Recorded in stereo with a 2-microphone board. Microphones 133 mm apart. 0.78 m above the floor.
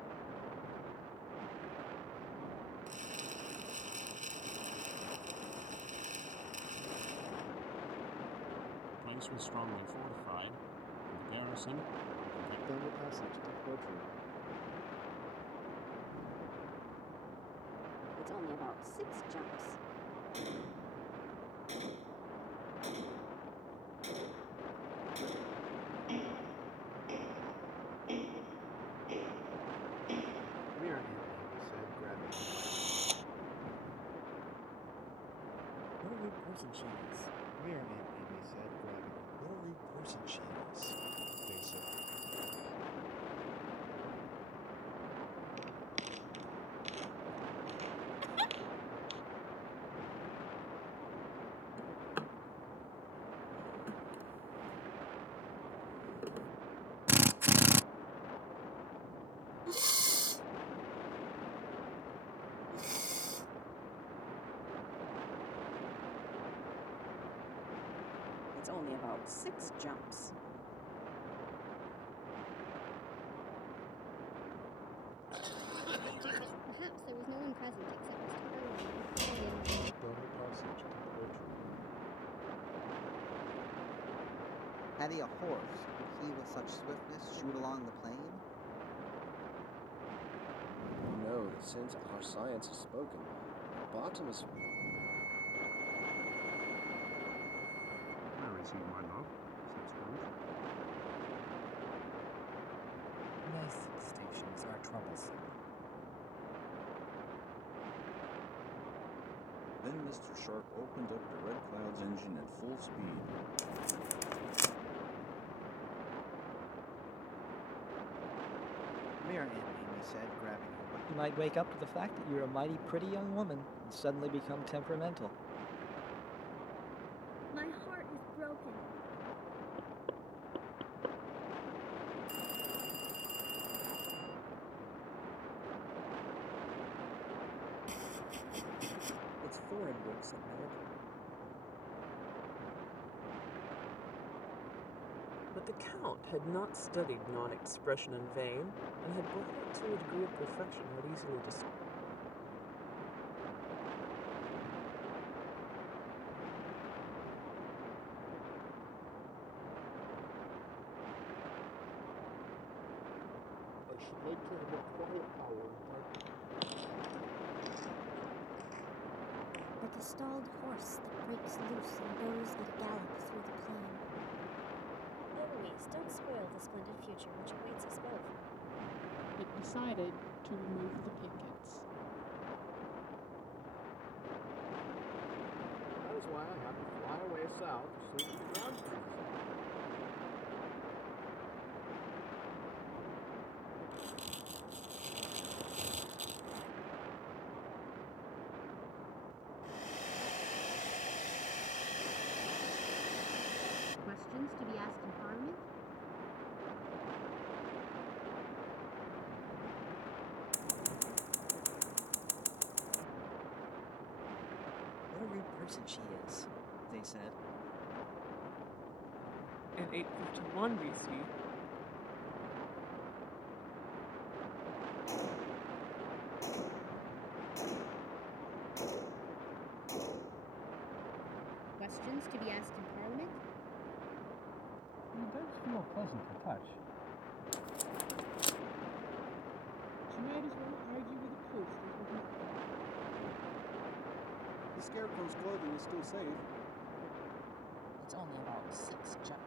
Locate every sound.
2.9 s crumpling: 70° right (ahead or behind)
8.9 s a man speaking: 45° right (ahead or behind)
12.7 s a man speaking: 25° right (ahead or behind)
18.2 s a woman speaking: centre (ahead or behind)
20.3 s a gunshot: 55° right (ahead or behind)
26.1 s ticking: 70° right (ahead or behind)
30.8 s a man speaking: 10° right (ahead or behind)
32.3 s a drill: 50° right (ahead or behind)
36.0 s a man speaking: 45° right (ahead or behind)
37.6 s a man speaking: 85° right
39.4 s a man speaking: 75° right (ahead or behind)
40.8 s a phone ringing: 85° right
45.6 s footsteps: 65° right (ahead or behind); by 49.2 s 45° right (ahead or behind)
48.2 s a giggle: 55° right (ahead or behind)
51.8 s a drawer: 15° right (ahead or behind)
57.1 s a drill: 15° right (ahead or behind)
59.7 s breathing: 35° right (ahead or behind)
62.7 s breathing: 80° right
68.5 s a woman speaking: 20° left (ahead or behind)
75.3 s a cough: 35° right (ahead or behind)
76.7 s a woman speaking: 35° right (ahead or behind)
78.6 s a rattle: 65° right (ahead or behind)
80.0 s a man speaking: 65° left (ahead or behind)
85.0 s a man speaking: 25° left (ahead or behind)
91.1 s a man speaking: 40° right (ahead or behind)
94.6 s a flute: 65° left (ahead or behind)
98.4 s a man speaking: 25° right (ahead or behind)
103.4 s a man speaking: 20° left (ahead or behind)
109.8 s a man speaking: 20° right (ahead or behind)
113.6 s tape being pulled: 20° left (ahead or behind)
119.2 s a man speaking: centre (ahead or behind)
121.1 s a man speaking: centre (ahead or behind)
127.5 s a woman speaking: 10° right (ahead or behind)
129.8 s knocking: 45° right (ahead or behind)
132.3 s a phone ringing: 65° left (ahead or behind)
137.9 s chopping: 90° right
139.4 s a man speaking: 20° right (ahead or behind)
145.6 s a woman speaking: 20° left (ahead or behind)
163.9 s a man speaking: 65° right (ahead or behind)
166.1 s footsteps: 55° right (ahead or behind); by 169.7 s 80° right
169.8 s a woman speaking: 25° right (ahead or behind)
175.3 s a woman speaking: 70° right (ahead or behind)
179.4 s a woman speaking: 45° left (ahead or behind)
186.0 s a man speaking: 15° left (ahead or behind)
188.2 s breaking glass: 65° right (ahead or behind)
193.9 s a crack: 65° right (ahead or behind)
199.6 s a hair dryer: 85° left
204.1 s a woman speaking: 5° right (ahead or behind)
210.5 s scissors: 15° right (ahead or behind)
215.1 s a man speaking: 5° right (ahead or behind)
219.8 s a woman speaking: 15° left (ahead or behind)
225.1 s a gunshot: 25° left (ahead or behind)
231.8 s a woman speaking: 65° right (ahead or behind)
235.1 s a man speaking: 10° left (ahead or behind)
237.5 s tape being pulled: 40° left (ahead or behind)
240.0 s a woman speaking: 55° right (ahead or behind)
244.8 s a man speaking: 25° left (ahead or behind)
248.0 s a woman speaking: 35° right (ahead or behind)